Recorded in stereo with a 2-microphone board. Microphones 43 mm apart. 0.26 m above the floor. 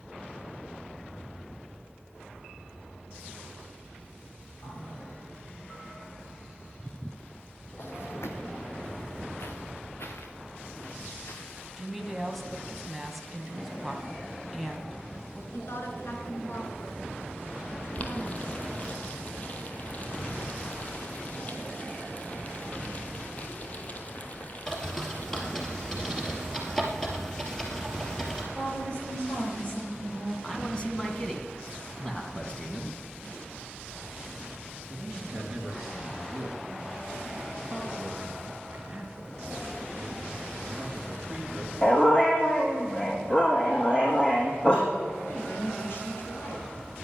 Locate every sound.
4.6 s a running tap: 80° left, 6.5 m
6.8 s footsteps: 20° left (ahead or behind), 0.5 m; by 11.6 s 65° left (ahead or behind), 2.5 m
11.8 s a woman speaking: centre (ahead or behind), 1.9 m
15.5 s a woman speaking: 70° left (ahead or behind), 3 m
17.9 s boiling: 35° left (ahead or behind), 1.5 m
24.7 s a bird: 15° left (ahead or behind), 2.5 m
28.6 s a woman speaking: 20° left (ahead or behind), 7.5 m
30.4 s a man speaking: 20° left (ahead or behind), 2 m
34.9 s a man speaking: 15° right (ahead or behind), 4 m
41.8 s a dog barking: 25° left (ahead or behind), 4 m
45.3 s a woman speaking: 55° left (ahead or behind), 3.5 m